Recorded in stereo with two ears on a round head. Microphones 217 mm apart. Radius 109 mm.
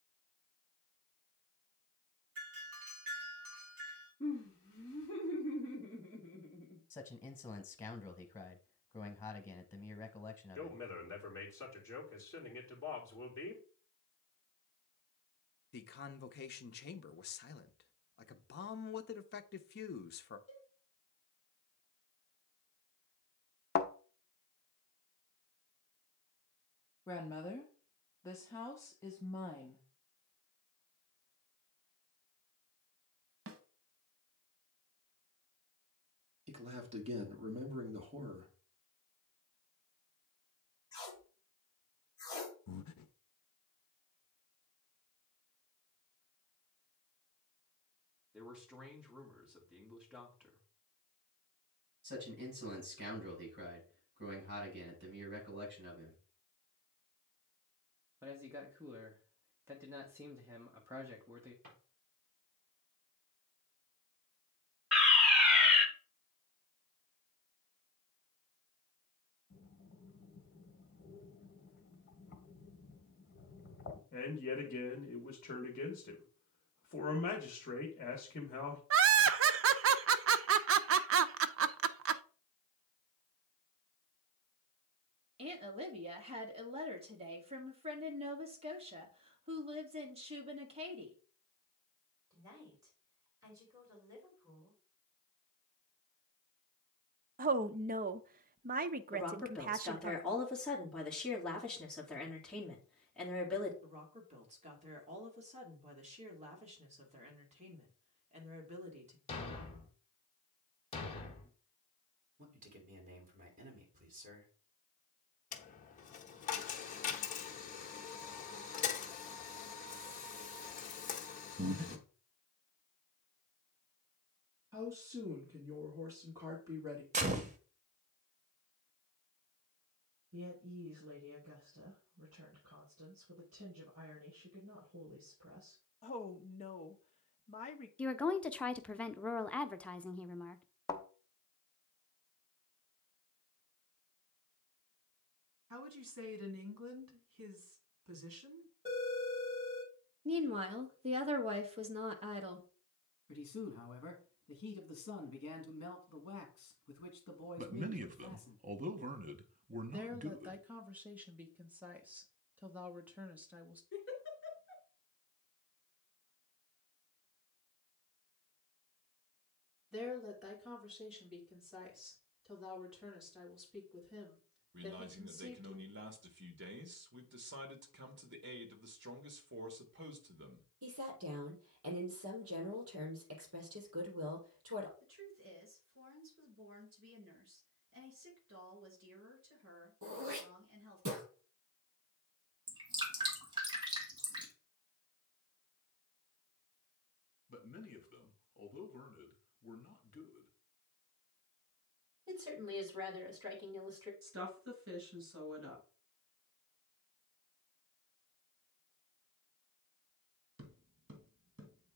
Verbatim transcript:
Such an insolent scoundrel, he cried, growing hot again at the mere recollection of Joe it. Miller never made such a joke as sending it to Bob's will be. The convocation chamber was silent, like a bomb with a defective fuse for... Grandmother, this house is mine. He laughed again, remembering the horror. There were strange rumors of the English doctor. Such an insolent scoundrel, he cried, growing hot again at the mere recollection of him. But as he got cooler, that did not seem to him a project worthy... And yet again it was turned against him, for a magistrate asked him how... Aunt Olivia had a letter today from a friend in Nova Scotia who lives in Shubenacadie. Delight. And you go to Liverpool? Oh, no. My regrets and compassion got there all of a sudden by the sheer lavishness of their entertainment and their ability... The Rockerbilts got there all of a sudden by the sheer lavishness of their entertainment and their ability to... I want you to give me a name for my enemy, please, sir. How soon can your horse and cart be ready? Be at ease, Lady Augusta, returned Constance, with a tinge of irony she could not wholly suppress. Oh, no. My re- You are going to try to prevent rural advertising, he remarked. How would you say it in England? His position? Meanwhile, the other wife was not idle. Pretty soon, however, the heat of the sun began to melt the wax with which the boys But many of them, fastened. although learned, were not There duly. Let thy conversation be concise. Till thou returnest, I will... There let thy conversation be concise. Till thou returnest, I will speak with him. Realizing that, that they can only last a few days, we've decided to come to the aid of the strongest force opposed to them. He sat down and in some general terms expressed his goodwill toward... The truth is, Florence was born to be a nurse, and a sick doll was dearer to her than strong and healthy. But many of them, although learned, were not good. It certainly is rather a striking illustration. Stuff the fish and sew it up.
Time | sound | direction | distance
2.4 | a doorbell | 55° right (ahead or behind) | 3.5 m
4.2 | laughter | 15° left (ahead or behind) | 1.6 m
6.9 | a man speaking | 15° left (ahead or behind) | 0.9 m
10.6 | a man speaking | 10° left (ahead or behind) | 3 m
15.7 | a man speaking | 45° left (ahead or behind) | 0.7 m
20.5 | a cowbell | 30° left (ahead or behind) | 3 m
23.8 | a thud | 40° left (ahead or behind) | 0.7 m
27.1 | a woman speaking | 10° left (ahead or behind) | 1.0 m
33.5 | a snare drum | 60° right (ahead or behind) | 0.9 m
36.5 | a man speaking | 25° right (ahead or behind) | 1.5 m
40.9 | tape being pulled | 15° left (ahead or behind) | 2 m
42.7 | breathing | 75° left (ahead or behind) | 0.6 m
48.3 | a man speaking | 5° right (ahead or behind) | 2.5 m
52.0 | a man speaking | 50° right (ahead or behind) | 5 m
58.2 | a man speaking | 10° right (ahead or behind) | 1.1 m
61.6 | a drawer | 35° right (ahead or behind) | 4.5 m
64.9 | a fire alarm | centre (ahead or behind) | 1.1 m
69.5 | breathing | 40° left (ahead or behind) | 1.8 m
74.1 | a man speaking | 35° left (ahead or behind) | 1.5 m
78.9 | laughter | 60° right (ahead or behind) | 0.5 m
85.4 | a woman speaking | 25° right (ahead or behind) | 1.7 m
92.3 | a woman speaking | 15° right (ahead or behind) | 4.5 m
97.4 | a woman speaking | 35° right (ahead or behind) | 0.5 m
99.1 | a woman speaking | 5° left (ahead or behind) | 2.5 m
103.8 | a woman speaking | 30° right (ahead or behind) | 2 m
109.3 | a thud | 25° left (ahead or behind) | 1.5 m
112.4 | a man speaking | 35° right (ahead or behind) | 3 m
115.5 | a dropped coin | 35° left (ahead or behind) | 1.0 m
121.6 | breathing | 35° right (ahead or behind) | 0.9 m
124.7 | a woman speaking | 15° right (ahead or behind) | 2 m
127.1 | a gunshot | 30° right (ahead or behind) | 0.8 m
130.3 | a woman speaking | 60° right (ahead or behind) | 4.5 m
136.0 | a woman speaking | 30° left (ahead or behind) | 0.7 m
138.0 | a woman speaking | 5° left (ahead or behind) | 0.5 m
140.9 | a thud | 15° left (ahead or behind) | 0.8 m
145.7 | a woman speaking | 65° right (ahead or behind) | 2.0 m
148.8 | a phone ringing | 20° right (ahead or behind) | 4 m
150.2 | a woman speaking | 25° right (ahead or behind) | 1.2 m
153.3 | a man speaking | 50° left (ahead or behind) | 1.9 m
157.6 | a man speaking | 35° right (ahead or behind) | 0.7 m
159.9 | a woman speaking | 5° right (ahead or behind) | 1.0 m
163.9 | a giggle | 45° left (ahead or behind) | 2.5 m
169.9 | a woman speaking | 5° right (ahead or behind) | 3.5 m
174.7 | a man speaking | 50° right (ahead or behind) | 1.5 m
180.8 | a woman speaking | 65° right (ahead or behind) | 3.5 m
185.0 | a woman speaking | 60° right (ahead or behind) | 4.5 m
190.0 | throat clearing | 60° right (ahead or behind) | 4.5 m
192.7 | dripping | 20° right (ahead or behind) | 1.7 m
197.5 | a man speaking | 35° left (ahead or behind) | 2 m
202.3 | a woman speaking | 15° right (ahead or behind) | 4 m
204.2 | a woman speaking | 55° right (ahead or behind) | 5.5 m
210.6 | footsteps | 50° right (ahead or behind) | 1.6 m